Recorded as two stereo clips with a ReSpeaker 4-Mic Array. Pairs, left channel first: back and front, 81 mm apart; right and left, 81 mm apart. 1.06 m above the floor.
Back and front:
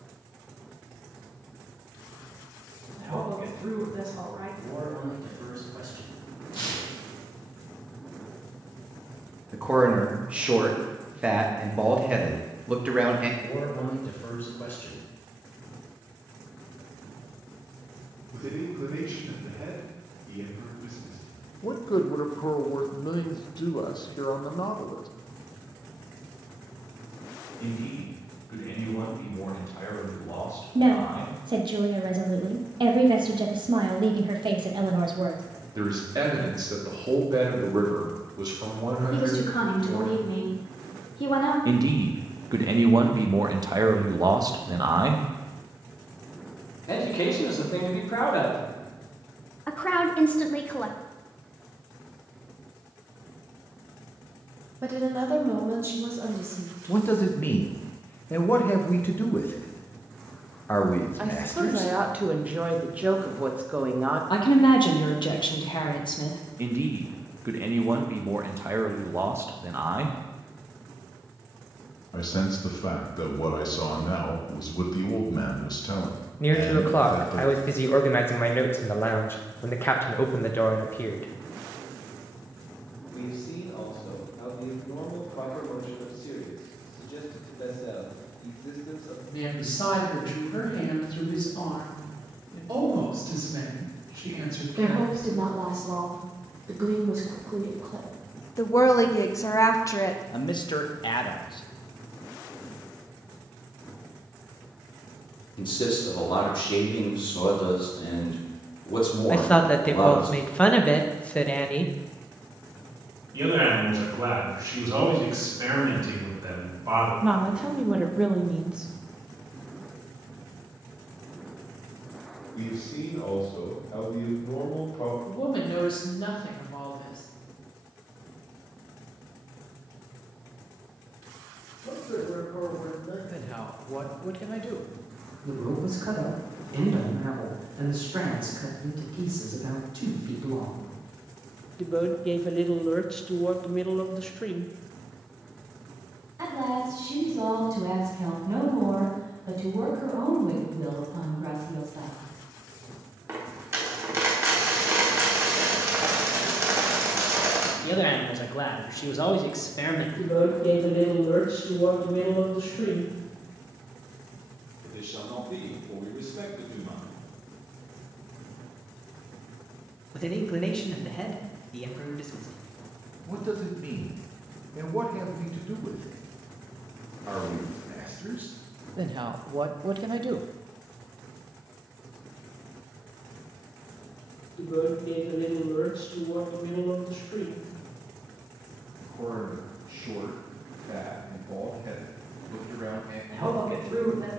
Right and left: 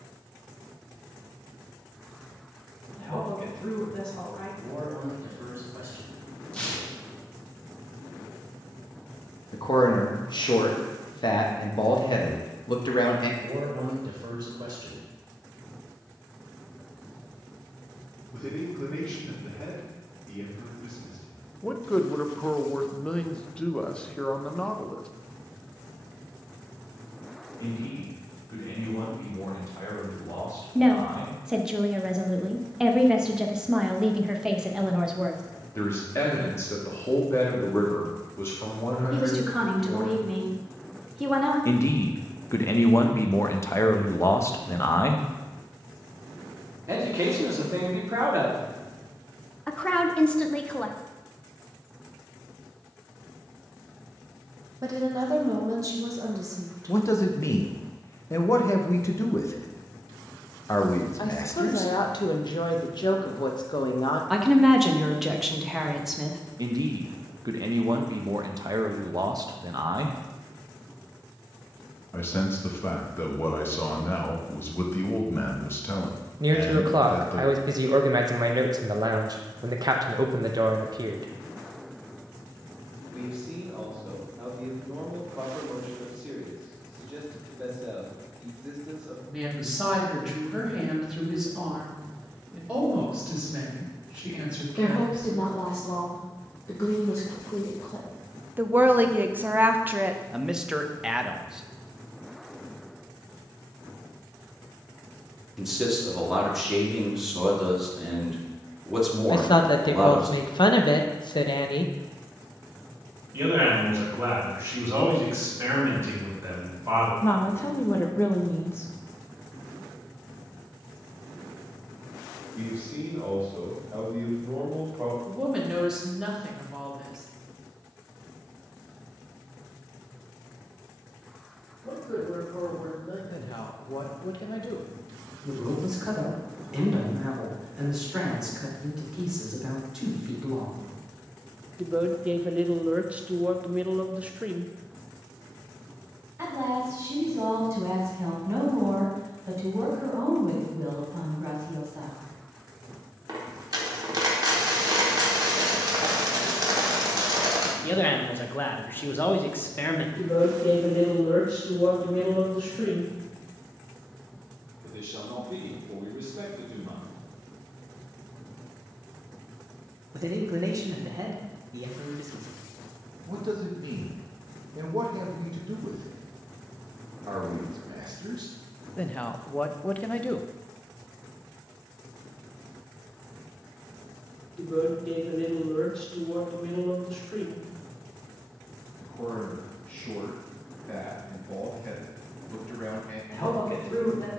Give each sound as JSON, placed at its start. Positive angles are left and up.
{"t": 3.0, "sound": "a woman speaking", "azimuth_deg": -15, "distance_m": 4.0}
{"t": 4.6, "sound": "a man speaking", "azimuth_deg": 35, "distance_m": 3.0}
{"t": 6.5, "sound": "tearing paper", "azimuth_deg": -165, "distance_m": 1.7}
{"t": 9.5, "sound": "a man speaking", "azimuth_deg": -75, "distance_m": 1.1}
{"t": 13.4, "sound": "a man speaking", "azimuth_deg": 125, "distance_m": 1.6}
{"t": 18.3, "sound": "a man speaking", "azimuth_deg": -10, "distance_m": 2.5}
{"t": 21.6, "sound": "a man speaking", "azimuth_deg": -165, "distance_m": 0.7}
{"t": 27.6, "sound": "a man speaking", "azimuth_deg": -135, "distance_m": 3.0}
{"t": 30.8, "sound": "a woman speaking", "azimuth_deg": 10, "distance_m": 0.7}
{"t": 35.8, "sound": "a man speaking", "azimuth_deg": -30, "distance_m": 1.6}
{"t": 39.1, "sound": "a woman speaking", "azimuth_deg": 175, "distance_m": 1.6}
{"t": 41.6, "sound": "a man speaking", "azimuth_deg": -35, "distance_m": 0.7}
{"t": 46.9, "sound": "a man speaking", "azimuth_deg": 140, "distance_m": 1.6}
{"t": 49.7, "sound": "a woman speaking", "azimuth_deg": -140, "distance_m": 0.7}
{"t": 54.8, "sound": "a woman speaking", "azimuth_deg": 55, "distance_m": 1.2}
{"t": 56.9, "sound": "a man speaking", "azimuth_deg": -125, "distance_m": 0.8}
{"t": 61.2, "sound": "a woman speaking", "azimuth_deg": -70, "distance_m": 0.8}
{"t": 64.3, "sound": "a woman speaking", "azimuth_deg": 175, "distance_m": 1.0}
{"t": 66.6, "sound": "a man speaking", "azimuth_deg": 55, "distance_m": 0.8}
{"t": 72.1, "sound": "a man speaking", "azimuth_deg": -150, "distance_m": 1.1}
{"t": 76.4, "sound": "a man speaking", "azimuth_deg": 120, "distance_m": 0.6}
{"t": 83.1, "sound": "a man speaking", "azimuth_deg": 170, "distance_m": 2.5}
{"t": 89.3, "sound": "a woman speaking", "azimuth_deg": 175, "distance_m": 2.0}
{"t": 92.7, "sound": "a woman speaking", "azimuth_deg": 15, "distance_m": 4.0}
{"t": 94.8, "sound": "a woman speaking", "azimuth_deg": -40, "distance_m": 1.1}
{"t": 98.6, "sound": "a woman speaking", "azimuth_deg": 150, "distance_m": 0.6}
{"t": 100.3, "sound": "a man speaking", "azimuth_deg": 170, "distance_m": 0.7}
{"t": 105.6, "sound": "a man speaking", "azimuth_deg": 175, "distance_m": 1.5}
{"t": 109.3, "sound": "a woman speaking", "azimuth_deg": -105, "distance_m": 0.7}
{"t": 113.3, "sound": "a man speaking", "azimuth_deg": 30, "distance_m": 4.0}
{"t": 117.2, "sound": "a woman speaking", "azimuth_deg": -70, "distance_m": 0.8}
{"t": 122.5, "sound": "a man speaking", "azimuth_deg": 160, "distance_m": 2.5}
{"t": 125.3, "sound": "a woman speaking", "azimuth_deg": 170, "distance_m": 1.6}
{"t": 131.8, "sound": "a man speaking", "azimuth_deg": -145, "distance_m": 3.0}
{"t": 133.3, "sound": "a man speaking", "azimuth_deg": -100, "distance_m": 1.0}
{"t": 135.4, "sound": "a man speaking", "azimuth_deg": 10, "distance_m": 3.0}
{"t": 141.8, "sound": "a woman speaking", "azimuth_deg": 115, "distance_m": 0.6}
{"t": 146.4, "sound": "a woman speaking", "azimuth_deg": 35, "distance_m": 3.5}
{"t": 153.3, "sound": "a dropped coin", "azimuth_deg": 55, "distance_m": 1.3}
{"t": 157.8, "sound": "a man speaking", "azimuth_deg": -150, "distance_m": 0.8}
{"t": 160.2, "sound": "a woman speaking", "azimuth_deg": -160, "distance_m": 1.8}
{"t": 164.8, "sound": "a man speaking", "azimuth_deg": 35, "distance_m": 3.0}
{"t": 170.1, "sound": "a man speaking", "azimuth_deg": 100, "distance_m": 1.1}
{"t": 173.3, "sound": "a man speaking", "azimuth_deg": 65, "distance_m": 1.3}
{"t": 179.0, "sound": "a man speaking", "azimuth_deg": -15, "distance_m": 0.5}
{"t": 184.6, "sound": "a woman speaking", "azimuth_deg": -170, "distance_m": 2.5}
{"t": 189.0, "sound": "a man speaking", "azimuth_deg": -20, "distance_m": 3.5}
{"t": 193.3, "sound": "a woman speaking", "azimuth_deg": -35, "distance_m": 2.5}